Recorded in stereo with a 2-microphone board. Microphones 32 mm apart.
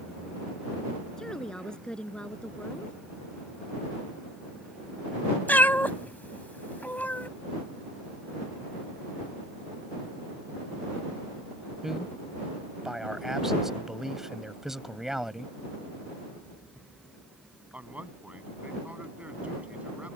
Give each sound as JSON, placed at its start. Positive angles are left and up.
{"t": 1.2, "sound": "a woman speaking", "side_deg": 20}
{"t": 5.5, "sound": "a cat meowing", "side_deg": 75}
{"t": 11.8, "sound": "a man speaking", "side_deg": -15}
{"t": 17.7, "sound": "a man speaking", "side_deg": -50}